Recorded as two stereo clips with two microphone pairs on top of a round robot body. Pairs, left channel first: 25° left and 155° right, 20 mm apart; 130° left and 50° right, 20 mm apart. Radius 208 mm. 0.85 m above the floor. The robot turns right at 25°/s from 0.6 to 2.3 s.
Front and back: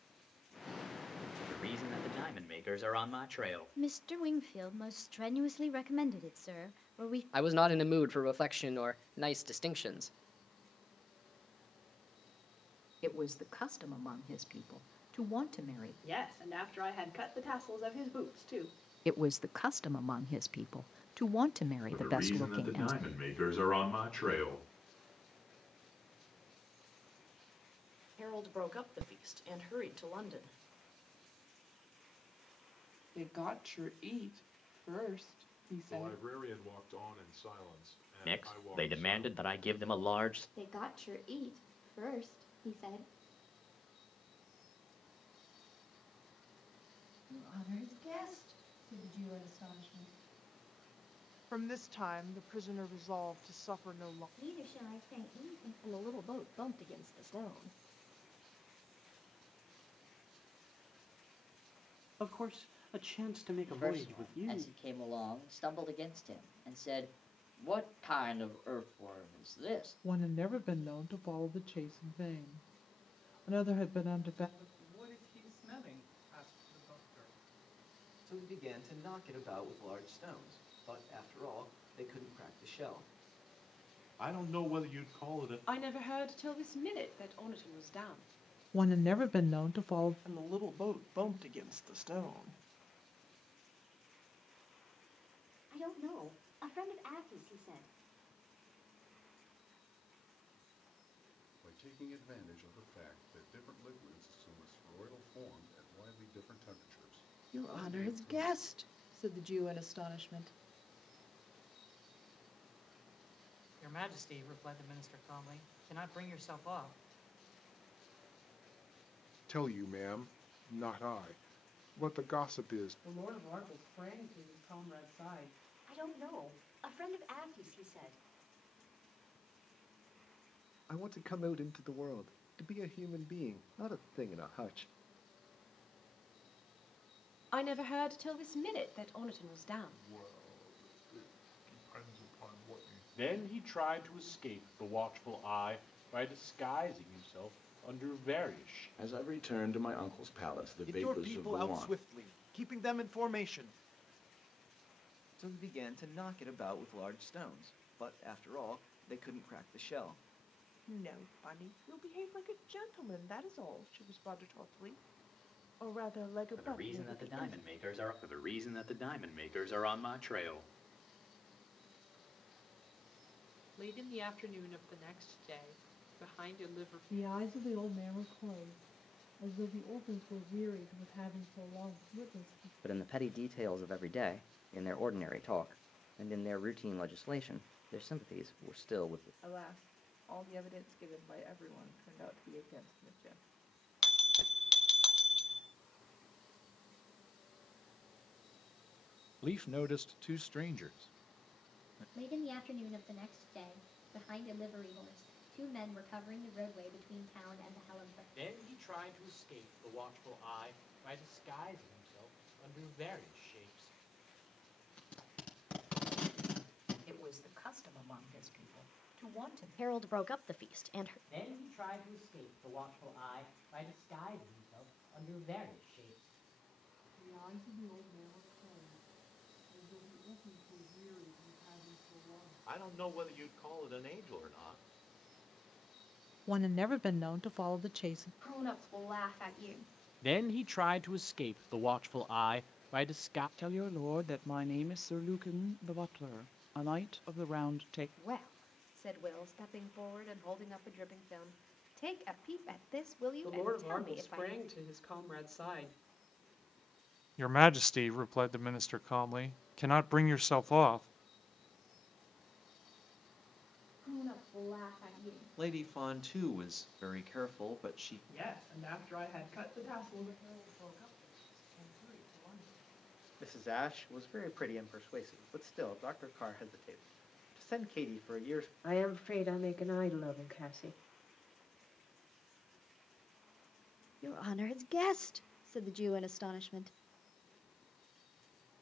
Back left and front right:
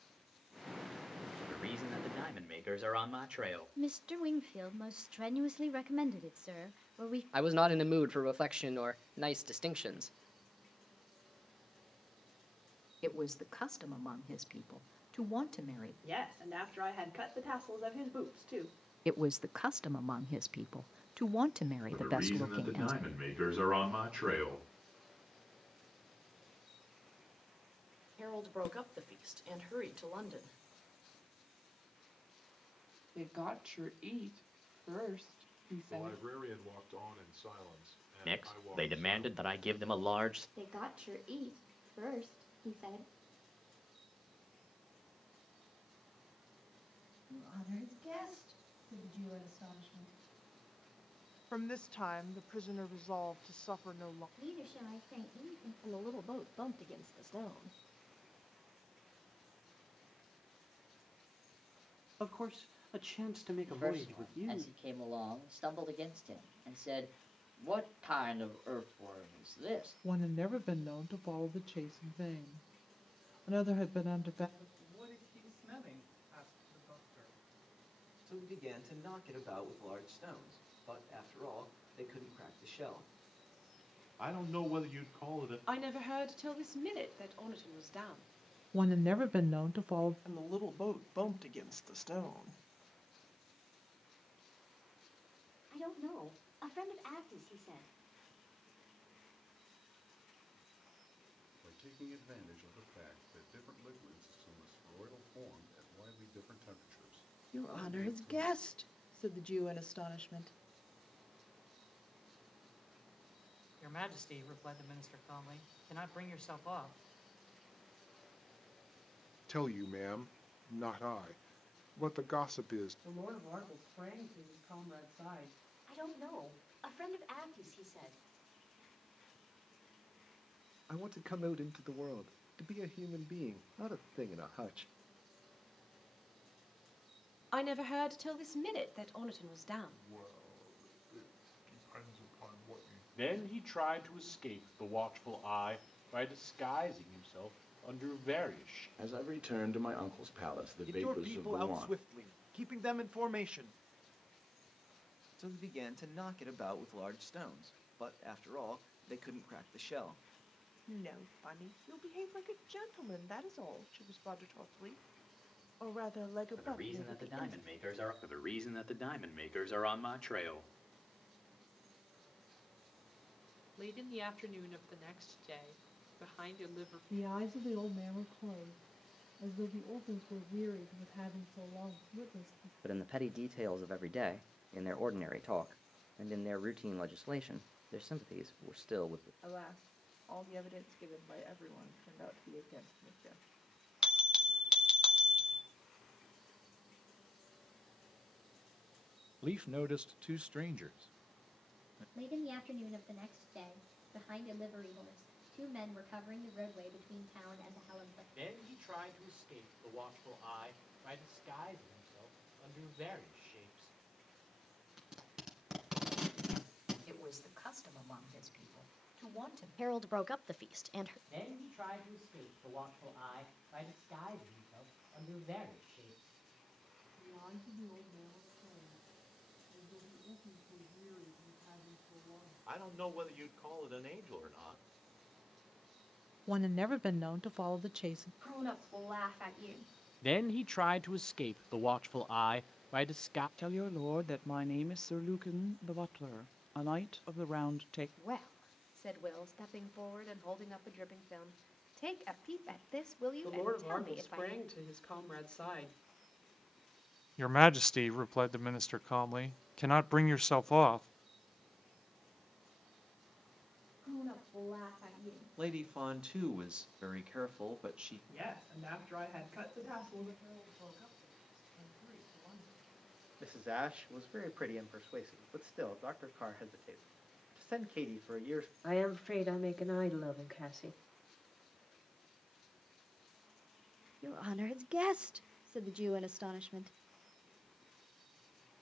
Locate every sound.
1.4 s a man speaking: 100° right, 2.5 m; by 3.7 s 75° right, 2.5 m
3.8 s a woman speaking: 80° right, 1.2 m
7.3 s a man speaking: 75° right, 1.0 m
13.0 s a woman speaking: 70° left, 1.7 m
16.0 s a woman speaking: 60° right, 3.5 m
19.1 s a woman speaking: 95° right, 0.5 m
21.9 s a man speaking: 30° right, 9.5 m
28.2 s a woman speaking: 90° right, 3 m
33.1 s a woman speaking: 85° right, 2.5 m
35.9 s a man speaking: 25° right, 3.5 m
38.2 s a man speaking: 15° left, 1.1 m
40.6 s a woman speaking: 40° right, 2.5 m
47.3 s a woman speaking: 70° right, 8 m
51.5 s a woman speaking: 125° left, 1.0 m
54.4 s a woman speaking: 5° left, 5.5 m
55.8 s a woman speaking: 75° left, 1.0 m
62.2 s a man speaking: 115° right, 1.5 m
63.7 s a man speaking: 30° right, 2.5 m
70.0 s a woman speaking: 45° left, 1.2 m
74.6 s a man speaking: 35° right, 8.5 m
78.3 s a man speaking: 80° right, 7 m
84.2 s a man speaking: 95° right, 3 m
85.7 s a woman speaking: 10° left, 2.5 m
88.7 s a woman speaking: 50° right, 0.7 m
90.2 s a woman speaking: 160° right, 1.6 m
95.7 s a woman speaking: 130° right, 3.5 m
101.6 s a man speaking: 20° right, 3 m
107.5 s a woman speaking: 145° left, 1.4 m
113.8 s a man speaking: 95° left, 2.5 m
119.5 s a man speaking: 65° left, 0.8 m
123.0 s a woman speaking: 25° right, 6.5 m
125.9 s a woman speaking: 120° right, 4.5 m
130.9 s a man speaking: 10° right, 1.2 m
137.5 s a woman speaking: 50° left, 1.9 m
139.9 s a man speaking: 20° left, 4 m
143.2 s a man speaking: 65° left, 2.5 m
149.0 s a man speaking: 25° right, 2.5 m
150.9 s a man speaking: 75° right, 1.0 m
155.4 s a man speaking: 45° left, 1.4 m
160.9 s a woman speaking: 60° left, 1.3 m
166.6 s a man speaking: 90° right, 6.5 m
168.2 s a man speaking: 85° left, 2.5 m
173.8 s a woman speaking: 55° left, 2 m
177.1 s a woman speaking: 40° left, 1.7 m
182.8 s a man speaking: 15° right, 0.9 m
189.4 s a woman speaking: 70° left, 2 m
194.0 s a bell: 95° right, 3 m
199.4 s a man speaking: 30° right, 0.7 m
202.2 s a woman speaking: 45° right, 2.5 m
208.3 s a man speaking: 60° right, 3.5 m
215.0 s tape being pulled: 20° left, 2 m
217.1 s a woman speaking: 115° right, 5.5 m
219.8 s a woman speaking: 40° left, 0.8 m
221.3 s a man speaking: 35° right, 4.5 m
227.2 s a woman speaking: 60° right, 8 m
232.7 s a man speaking: straight ahead, 2.5 m
236.5 s a woman speaking: 100° right, 0.6 m
238.4 s a woman speaking: 25° right, 4 m
240.2 s a man speaking: 150° left, 0.5 m
243.6 s a woman speaking: 140° left, 0.7 m
248.2 s a woman speaking: 80° left, 1.8 m
253.4 s a woman speaking: 115° left, 2.5 m
257.4 s a man speaking: 95° left, 0.6 m
264.0 s a woman speaking: 25° right, 7 m
265.6 s a man speaking: 75° right, 1.6 m
268.3 s a woman speaking: 25° right, 9 m
270.4 s a woman speaking: 55° right, 7.5 m
273.4 s a man speaking: 35° right, 1.7 m
278.8 s a woman speaking: 45° left, 2.5 m
284.2 s a woman speaking: 25° right, 0.7 m